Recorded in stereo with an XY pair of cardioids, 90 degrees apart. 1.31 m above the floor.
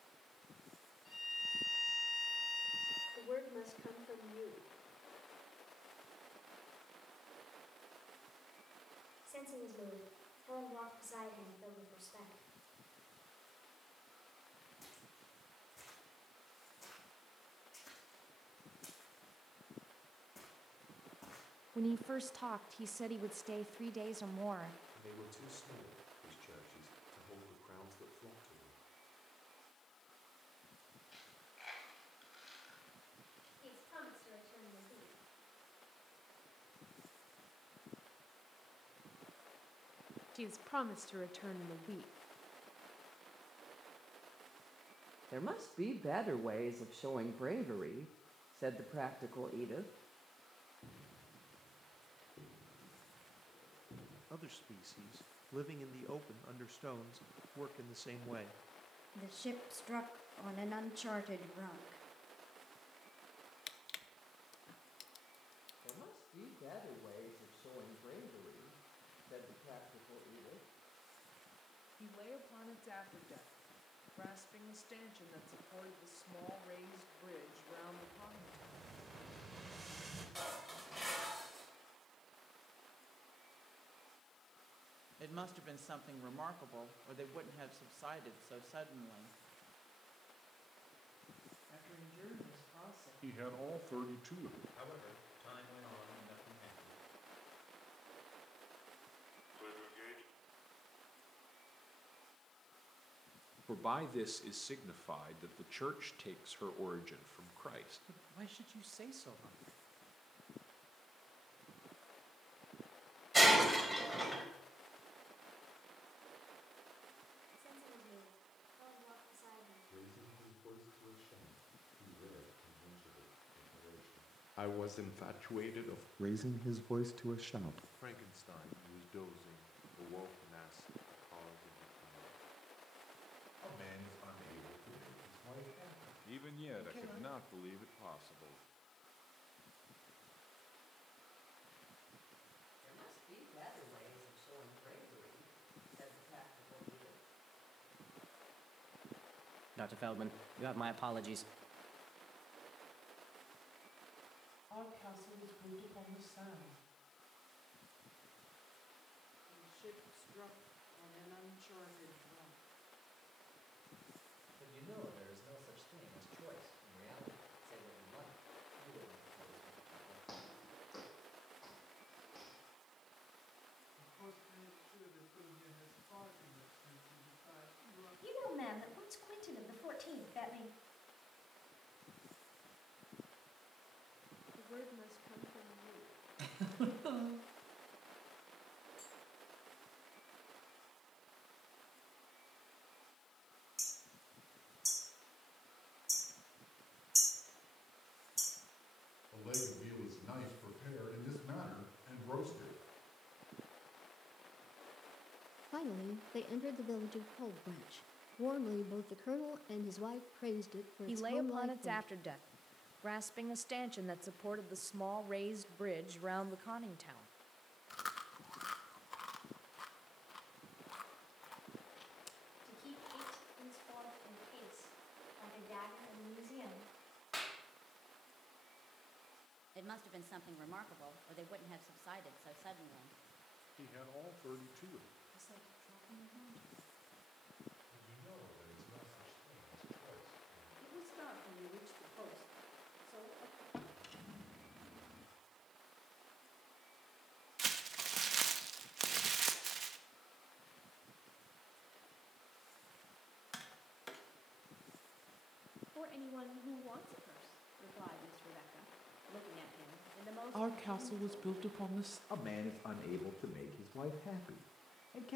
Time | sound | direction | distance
1.1 | a violin | 20° left | 9 m
3.2 | a woman speaking | 40° left | 3.5 m
9.3 | a woman speaking | 5° left | 6.5 m
14.8 | footsteps | 20° left | 5 m
21.8 | a woman speaking | 25° right | 1.0 m
24.9 | a man speaking | 30° left | 3.5 m
31.1 | a dropped coin | 20° left | 4 m
33.6 | a woman speaking | 35° left | 6.5 m
40.4 | a woman speaking | 10° left | 1.1 m
45.3 | a woman speaking | 20° right | 1.0 m
50.8 | footsteps | 35° left | 4.5 m
54.3 | a man speaking | 15° right | 0.8 m
59.1 | a woman speaking | straight ahead | 2.0 m
63.7 | crushing | 60° left | 0.7 m
65.8 | a woman speaking | 65° left | 1.5 m
72.0 | a woman speaking | 20° left | 2.0 m
78.0 | an explosion | 25° right | 3 m
80.3 | dishes clattering | straight ahead | 3.5 m
85.2 | a woman speaking | 40° right | 1.3 m
91.7 | a woman speaking | 15° right | 3 m
93.2 | a man speaking | 20° right | 1.9 m
94.8 | a man speaking | 40° left | 5.5 m
99.5 | a man speaking | 25° left | 3.5 m
103.7 | a man speaking | 5° right | 1.2 m
108.1 | a man speaking | 45° right | 1.4 m
113.3 | breaking glass | 5° right | 4 m
117.6 | a woman speaking | 60° right | 3.5 m
119.9 | a man speaking | 35° left | 4.5 m
124.6 | a man speaking | 70° left | 1.0 m
126.2 | a man speaking | 15° right | 0.9 m
128.0 | a man speaking | 50° left | 1.3 m
133.6 | a man speaking | 20° left | 6 m
136.2 | a man speaking | 30° left | 1.1 m
142.8 | a woman speaking | 25° left | 8 m
149.8 | a man speaking | 45° right | 0.9 m
154.7 | a woman speaking | 15° left | 8 m
159.5 | a woman speaking | 30° left | 3 m
164.6 | a man speaking | 25° right | 4.5 m
170.3 | footsteps | 10° left | 5 m
174.0 | a man speaking | 35° left | 9.5 m
178.2 | a woman speaking | 55° left | 2.5 m
184.6 | a woman speaking | 5° left | 3 m
186.4 | a giggle | 65° right | 1.6 m
189.0 | tapping | 35° left | 9 m
193.8 | hammering | 5° right | 5 m
199.3 | a man speaking | 45° left | 5 m
205.7 | a woman speaking | 35° left | 0.8 m
211.1 | a woman speaking | 20° right | 0.7 m
217.9 | chewing | 25° left | 1.2 m
222.7 | a woman speaking | 35° left | 9 m
227.3 | a clap | straight ahead | 2.5 m
229.8 | a woman speaking | 55° right | 1.2 m
233.8 | a man speaking | 40° left | 1.6 m
235.3 | a woman speaking | 25° right | 3 m
237.9 | a man speaking | 15° left | 8 m
240.8 | a woman speaking | 20° left | 4 m
243.7 | a drawer | 20° left | 1.1 m
247.6 | crumpling | 50° right | 1.2 m
253.5 | tapping | 5° left | 1.8 m
255.9 | a woman speaking | 15° left | 2.5 m
260.5 | a woman speaking | 10° right | 1.8 m
262.3 | a man speaking | 55° left | 1.1 m